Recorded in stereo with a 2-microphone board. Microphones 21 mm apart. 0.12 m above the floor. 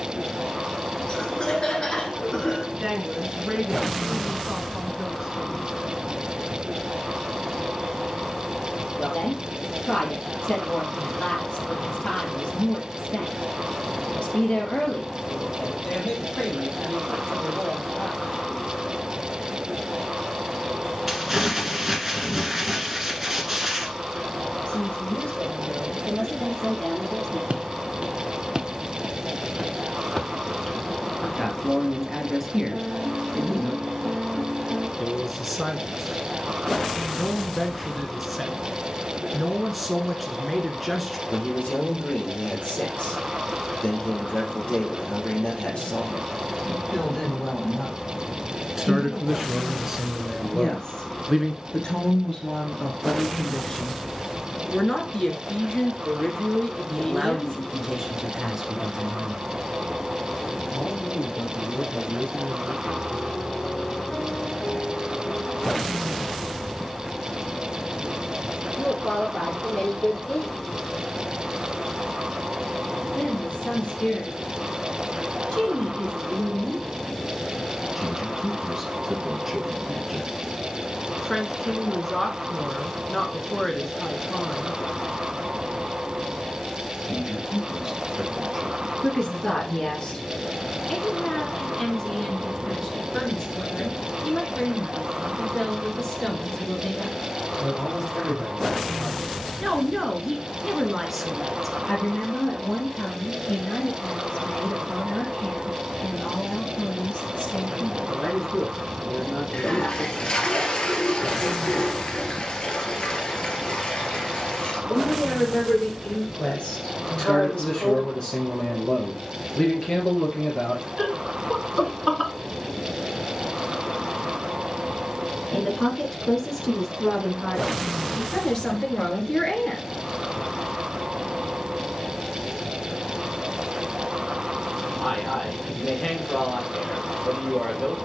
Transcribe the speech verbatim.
Dangler's radio screams off on Bill Street. Well then, try it, said Orton at last, when his time was more than spent. Must be there early. They're a bit creamy and we'll have to go warm. They must have been so down the basement. Got Florian's address here. Did you know? There was a silence. No one ventured to descend. No one so much as made a gesture. When he was young and green, he had six. Then came a dreadful day when hungry Nuthatch saw him. He filled in well enough. Started from the shore with the single man boat. Yes. Leaving. The tone was one of utter conviction. Were not the Ephesians originally he allowed these incantations to pass without them harm? All knew about the work of the opening of the You are qualified for many good things. Then with some spirit, Jimmy is gloomy. Ginger keepers, said Lord Chilton Badger. French King Jacques tomorrow, not before it is high time. Quick as the thought, he asked. If you have an empty and detached furnace cooker, you might bring one and fill with the stones you will dig up. Well, almost everybody. No, no, he never lies so late. I remember at one time a night attack was made upon our camp and all our homes stampeded. The light is good. There's not the least. Only I remember the inquest. Started to the shore with a single man load, leaving Campbell looking about. In the pocket closest to his throbbing heart. And there's something wrong with your aunt. Aye, aye. You may hang for all I care, whether you are a goat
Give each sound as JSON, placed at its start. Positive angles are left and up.
{"t": 1.1, "sound": "laughter", "side_deg": 40, "distance_m": 1.4}
{"t": 2.8, "sound": "a woman speaking", "side_deg": -25, "distance_m": 1.1}
{"t": 9.0, "sound": "a woman speaking", "side_deg": 60, "distance_m": 3.0}
{"t": 15.8, "sound": "a man speaking", "side_deg": 65, "distance_m": 3.5}
{"t": 21.1, "sound": "crumpling", "side_deg": -15, "distance_m": 1.6}
{"t": 24.7, "sound": "a woman speaking", "side_deg": 70, "distance_m": 3.0}
{"t": 26.1, "sound": "a woman speaking", "side_deg": 25, "distance_m": 3.0}
{"t": 27.5, "sound": "footsteps", "side_deg": -70, "distance_m": 0.9}
{"t": 31.2, "sound": "a man speaking", "side_deg": -5, "distance_m": 1.7}
{"t": 32.7, "sound": "a piano", "side_deg": -55, "distance_m": 1.2}
{"t": 35.0, "sound": "a man speaking", "side_deg": 0, "distance_m": 1.4}
{"t": 41.3, "sound": "a man speaking", "side_deg": 60, "distance_m": 3.5}
{"t": 46.6, "sound": "a woman speaking", "side_deg": 25, "distance_m": 3.0}
{"t": 48.8, "sound": "a man speaking", "side_deg": -20, "distance_m": 1.1}
{"t": 50.5, "sound": "a woman speaking", "side_deg": 35, "distance_m": 1.4}
{"t": 54.7, "sound": "a man speaking", "side_deg": 35, "distance_m": 1.3}
{"t": 56.9, "sound": "a man speaking", "side_deg": -20, "distance_m": 2.0}
{"t": 60.7, "sound": "a man speaking", "side_deg": 65, "distance_m": 2.5}
{"t": 62.9, "sound": "a piano", "side_deg": 35, "distance_m": 2.5}
{"t": 68.8, "sound": "a woman speaking", "side_deg": 70, "distance_m": 3.0}
{"t": 73.2, "sound": "a woman speaking", "side_deg": 60, "distance_m": 3.0}
{"t": 78.0, "sound": "a man speaking", "side_deg": -15, "distance_m": 1.5}
{"t": 81.2, "sound": "a woman speaking", "side_deg": 10, "distance_m": 1.1}
{"t": 87.0, "sound": "a man speaking", "side_deg": -10, "distance_m": 1.7}
{"t": 89.0, "sound": "a woman speaking", "side_deg": 30, "distance_m": 2.0}
{"t": 90.9, "sound": "a woman speaking", "side_deg": 30, "distance_m": 1.5}
{"t": 97.6, "sound": "a man speaking", "side_deg": -5, "distance_m": 2.5}
{"t": 99.6, "sound": "a woman speaking", "side_deg": -5, "distance_m": 1.5}
{"t": 101.9, "sound": "a woman speaking", "side_deg": 60, "distance_m": 3.0}
{"t": 108.0, "sound": "a man speaking", "side_deg": 0, "distance_m": 1.7}
{"t": 109.5, "sound": "a toilet flushing", "side_deg": 50, "distance_m": 1.3}
{"t": 114.9, "sound": "a woman speaking", "side_deg": 65, "distance_m": 3.0}
{"t": 117.2, "sound": "a man speaking", "side_deg": 35, "distance_m": 2.0}
{"t": 121.0, "sound": "laughter", "side_deg": 5, "distance_m": 1.2}
{"t": 125.5, "sound": "a woman speaking", "side_deg": 15, "distance_m": 1.6}
{"t": 128.3, "sound": "a woman speaking", "side_deg": 40, "distance_m": 1.6}
{"t": 135.0, "sound": "a man speaking", "side_deg": 15, "distance_m": 2.5}